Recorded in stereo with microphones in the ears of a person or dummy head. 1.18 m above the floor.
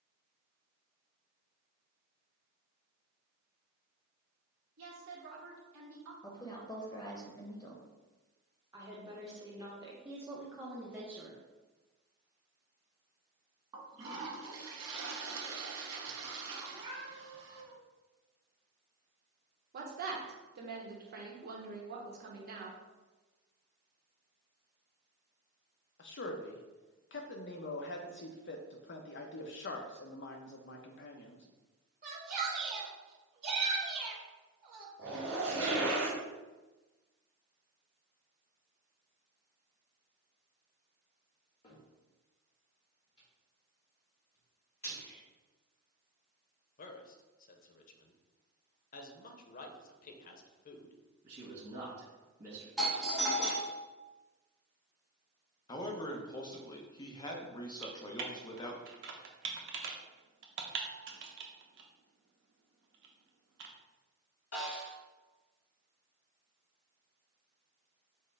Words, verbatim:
Hopefully not close your eyes with any dope. I had better say nothing. He is what we call an adventurer. What's that? Demanded Frank, wondering what was coming now. Assuredly, Captain Nemo hadn't seen fit to plant the idea of sharks in the minds of my companions. I'll kill you! Get out here! First, said Sir Richmond, as much right as a pig has to food. She was not mistress. However impulsively, he hadn't reached such Troyons without...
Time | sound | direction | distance
4.8 | a woman speaking | 80° right | 1.1 m
6.2 | a woman speaking | 25° left (ahead or behind) | 0.6 m
8.7 | a woman speaking | 20° right (ahead or behind) | 0.7 m
10.1 | a woman speaking | 10° right (ahead or behind) | 0.5 m
13.7 | a toilet flushing | 25° right (ahead or behind) | 1.3 m
16.7 | a cat meowing | 20° right (ahead or behind) | 1.1 m
19.7 | a woman speaking | 50° right (ahead or behind) | 0.8 m
26.0 | a man speaking | 55° left (ahead or behind) | 0.6 m
32.0 | a shout | 40° right (ahead or behind) | 1.1 m
35.0 | a zipper | 70° right (ahead or behind) | 1.7 m
41.6 | a cupboard door | 25° left (ahead or behind) | 1.1 m
44.8 | frying | 45° left (ahead or behind) | 2.0 m
46.8 | a man speaking | 50° left (ahead or behind) | 0.7 m
51.2 | a man speaking | 25° right (ahead or behind) | 1.6 m
52.8 | a doorbell | centre (ahead or behind) | 0.8 m
55.7 | a man speaking | 20° left (ahead or behind) | 0.6 m
57.8 | typing on a keyboard | 65° right (ahead or behind) | 0.7 m
64.5 | a snare drum | 65° left (ahead or behind) | 1.9 m